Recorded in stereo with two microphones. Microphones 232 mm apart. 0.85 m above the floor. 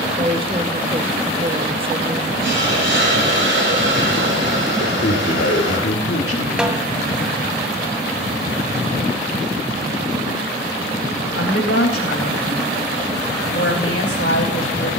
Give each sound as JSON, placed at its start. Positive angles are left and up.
{"t": 0.2, "sound": "a woman speaking", "side_deg": -25, "distance_m": 1.1}
{"t": 2.4, "sound": "a hiss", "side_deg": -55, "distance_m": 6.5}
{"t": 4.8, "sound": "a man speaking", "side_deg": 75, "distance_m": 3.0}
{"t": 6.6, "sound": "a snare drum", "side_deg": -5, "distance_m": 1.3}
{"t": 11.4, "sound": "a woman speaking", "side_deg": 75, "distance_m": 4.5}